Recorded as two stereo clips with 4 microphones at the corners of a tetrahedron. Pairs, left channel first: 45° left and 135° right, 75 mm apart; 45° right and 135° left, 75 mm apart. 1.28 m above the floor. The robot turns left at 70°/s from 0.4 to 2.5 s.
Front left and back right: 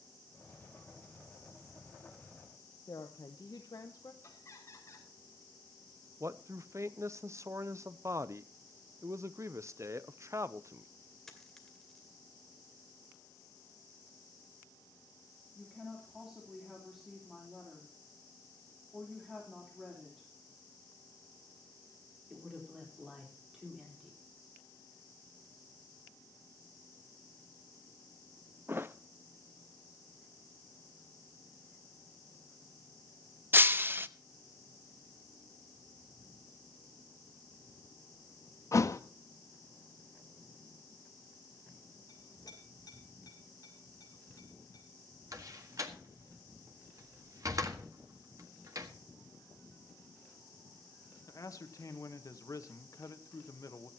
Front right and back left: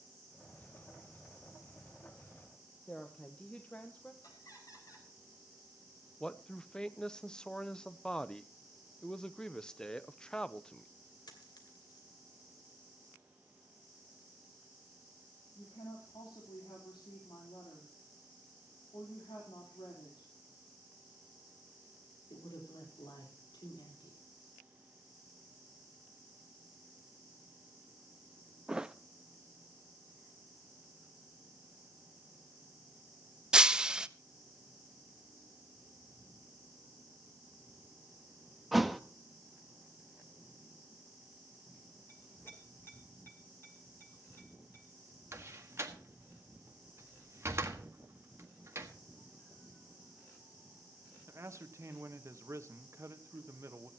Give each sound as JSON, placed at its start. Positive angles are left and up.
{"t": 2.9, "sound": "a woman speaking", "azimuth_deg": 25, "distance_m": 1.1}
{"t": 4.2, "sound": "laughter", "azimuth_deg": -5, "distance_m": 6.0}
{"t": 6.2, "sound": "a man speaking", "azimuth_deg": -120, "distance_m": 0.6}
{"t": 11.3, "sound": "a dropped coin", "azimuth_deg": -40, "distance_m": 2.5}
{"t": 15.6, "sound": "a woman speaking", "azimuth_deg": -45, "distance_m": 3.5}
{"t": 22.3, "sound": "a man speaking", "azimuth_deg": -55, "distance_m": 4.5}
{"t": 28.7, "sound": "a thud", "azimuth_deg": -155, "distance_m": 0.6}
{"t": 33.5, "sound": "breaking glass", "azimuth_deg": -155, "distance_m": 0.5}
{"t": 38.7, "sound": "a thud", "azimuth_deg": 50, "distance_m": 0.7}
{"t": 42.1, "sound": "a clink", "azimuth_deg": 15, "distance_m": 5.5}
{"t": 45.3, "sound": "a door slam", "azimuth_deg": -170, "distance_m": 1.5}
{"t": 51.3, "sound": "a man speaking", "azimuth_deg": 85, "distance_m": 1.2}